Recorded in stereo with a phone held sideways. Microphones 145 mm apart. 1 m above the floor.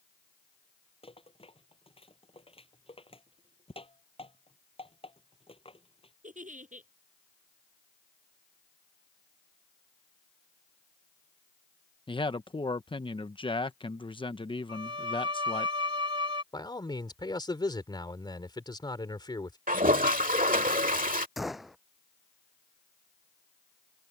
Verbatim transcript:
He had a poor opinion of Jack and resented even that slight. By all means, pay us a visit now and then if it does not interfere with you.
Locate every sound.
1.0 s a rattle: 40° left (ahead or behind)
6.2 s a giggle: 60° right (ahead or behind)
12.1 s a man speaking: 35° left (ahead or behind)
14.7 s a violin: 40° right (ahead or behind)
16.5 s a man speaking: 30° left (ahead or behind)
19.7 s a toilet flushing: 70° right (ahead or behind)
21.4 s a gunshot: centre (ahead or behind)